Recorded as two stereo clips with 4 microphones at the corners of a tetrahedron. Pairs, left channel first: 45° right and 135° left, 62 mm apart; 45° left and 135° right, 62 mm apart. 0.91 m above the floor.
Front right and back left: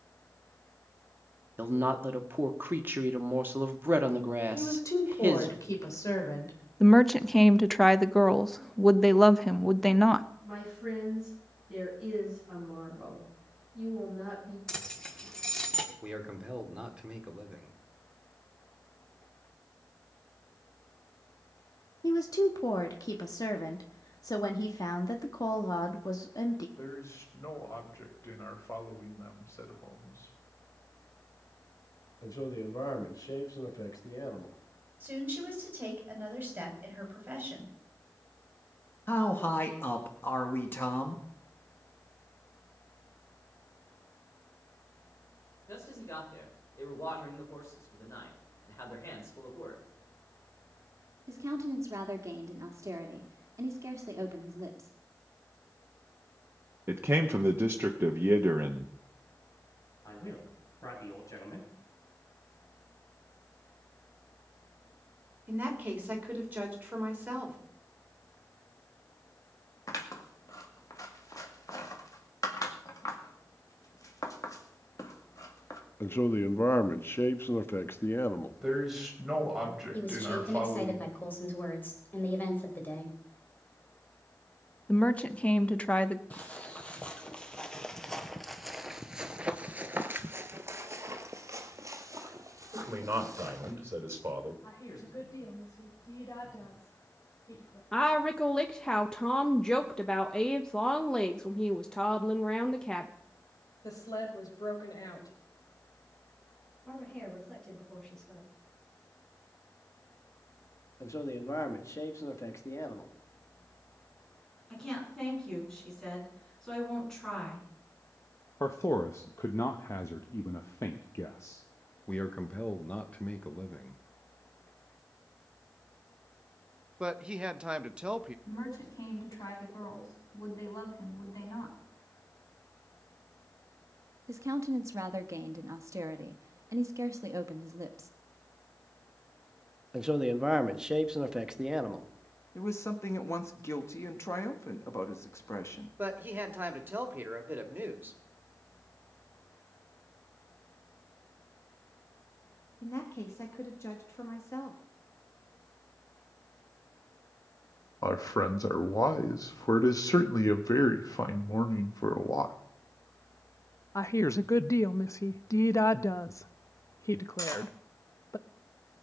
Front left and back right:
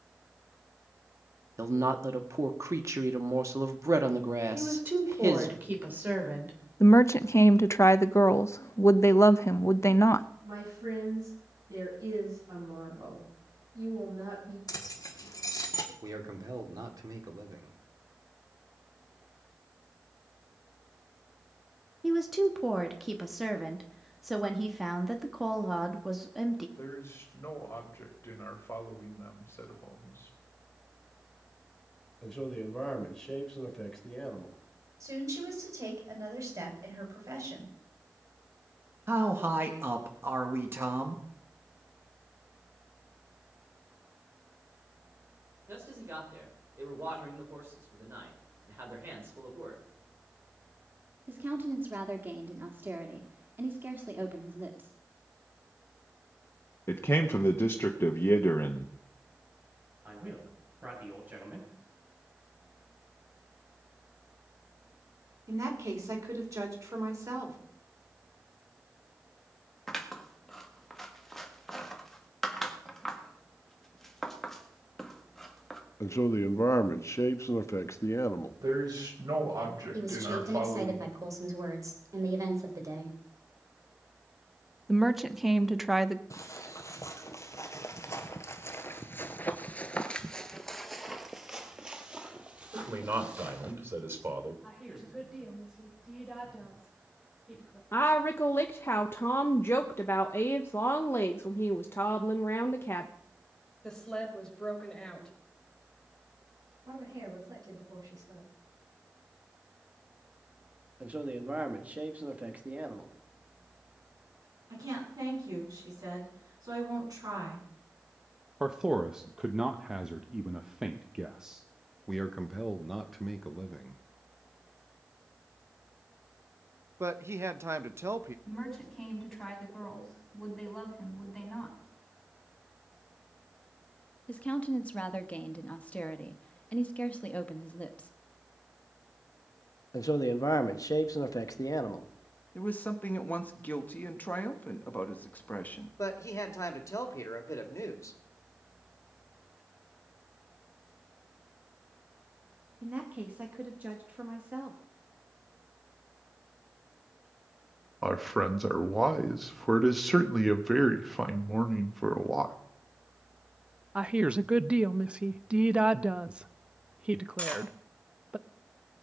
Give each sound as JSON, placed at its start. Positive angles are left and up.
{"t": 1.6, "sound": "a woman speaking", "azimuth_deg": -170, "distance_m": 1.5}
{"t": 4.5, "sound": "a woman speaking", "azimuth_deg": -75, "distance_m": 3.5}
{"t": 6.8, "sound": "a woman speaking", "azimuth_deg": 40, "distance_m": 0.6}
{"t": 10.4, "sound": "a woman speaking", "azimuth_deg": -145, "distance_m": 8.0}
{"t": 14.7, "sound": "keys jangling", "azimuth_deg": 35, "distance_m": 1.8}
{"t": 16.0, "sound": "a man speaking", "azimuth_deg": -150, "distance_m": 2.0}
{"t": 22.0, "sound": "a woman speaking", "azimuth_deg": -45, "distance_m": 1.2}
{"t": 26.8, "sound": "a man speaking", "azimuth_deg": -5, "distance_m": 3.5}
{"t": 32.2, "sound": "a man speaking", "azimuth_deg": -40, "distance_m": 3.5}
{"t": 35.0, "sound": "a woman speaking", "azimuth_deg": -165, "distance_m": 5.0}
{"t": 39.1, "sound": "a man speaking", "azimuth_deg": -90, "distance_m": 1.5}
{"t": 45.7, "sound": "a man speaking", "azimuth_deg": -85, "distance_m": 3.5}
{"t": 51.3, "sound": "a woman speaking", "azimuth_deg": 170, "distance_m": 1.8}
{"t": 56.9, "sound": "a man speaking", "azimuth_deg": 85, "distance_m": 1.0}
{"t": 60.0, "sound": "a man speaking", "azimuth_deg": -75, "distance_m": 6.0}
{"t": 65.5, "sound": "a woman speaking", "azimuth_deg": -165, "distance_m": 4.0}
{"t": 69.9, "sound": "scissors", "azimuth_deg": -40, "distance_m": 1.7}
{"t": 76.0, "sound": "a man speaking", "azimuth_deg": 5, "distance_m": 0.9}
{"t": 78.6, "sound": "a man speaking", "azimuth_deg": -140, "distance_m": 5.5}
{"t": 79.9, "sound": "a woman speaking", "azimuth_deg": -105, "distance_m": 3.5}
{"t": 84.9, "sound": "a woman speaking", "azimuth_deg": -55, "distance_m": 0.8}
{"t": 86.3, "sound": "footsteps", "azimuth_deg": 20, "distance_m": 2.0}
{"t": 92.7, "sound": "a man speaking", "azimuth_deg": 180, "distance_m": 3.0}
{"t": 94.6, "sound": "a woman speaking", "azimuth_deg": -55, "distance_m": 4.5}
{"t": 97.9, "sound": "a woman speaking", "azimuth_deg": 25, "distance_m": 0.8}
{"t": 103.8, "sound": "a woman speaking", "azimuth_deg": -35, "distance_m": 4.0}
{"t": 106.8, "sound": "a woman speaking", "azimuth_deg": -125, "distance_m": 9.0}
{"t": 111.0, "sound": "a man speaking", "azimuth_deg": -70, "distance_m": 1.9}
{"t": 114.7, "sound": "a woman speaking", "azimuth_deg": -125, "distance_m": 9.0}
{"t": 118.6, "sound": "a man speaking", "azimuth_deg": -60, "distance_m": 0.8}
{"t": 122.1, "sound": "a man speaking", "azimuth_deg": -45, "distance_m": 0.9}
{"t": 127.0, "sound": "a man speaking", "azimuth_deg": -155, "distance_m": 0.7}
{"t": 128.4, "sound": "a woman speaking", "azimuth_deg": -40, "distance_m": 7.0}
{"t": 134.3, "sound": "a woman speaking", "azimuth_deg": 110, "distance_m": 1.2}
{"t": 139.9, "sound": "a man speaking", "azimuth_deg": 55, "distance_m": 1.0}
{"t": 142.6, "sound": "a woman speaking", "azimuth_deg": -15, "distance_m": 1.5}
{"t": 146.0, "sound": "a man speaking", "azimuth_deg": 80, "distance_m": 1.7}
{"t": 152.8, "sound": "a woman speaking", "azimuth_deg": -75, "distance_m": 1.4}
{"t": 158.0, "sound": "a man speaking", "azimuth_deg": -45, "distance_m": 0.9}
{"t": 163.9, "sound": "a woman speaking", "azimuth_deg": -65, "distance_m": 0.6}
{"t": 167.4, "sound": "cutlery clinking", "azimuth_deg": -25, "distance_m": 2.0}